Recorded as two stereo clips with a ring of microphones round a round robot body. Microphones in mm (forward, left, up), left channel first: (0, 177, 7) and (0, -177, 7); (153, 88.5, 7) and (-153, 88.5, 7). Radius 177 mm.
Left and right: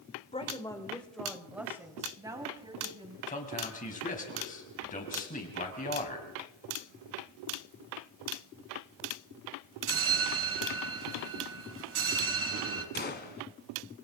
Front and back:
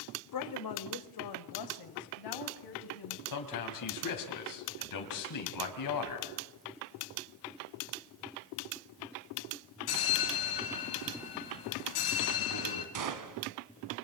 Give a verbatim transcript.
Right among withdrawing blessings, now appears in... Sometimes he's restless. Don't sneak like he ought to.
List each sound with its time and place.
0.3 s a woman speaking: 15° left, 2 m; by 3.2 s 15° right, 5 m
3.3 s a man speaking: 20° left, 4 m
9.9 s a bell: 35° right, 2.5 m
12.9 s a gunshot: 155° left, 1.7 m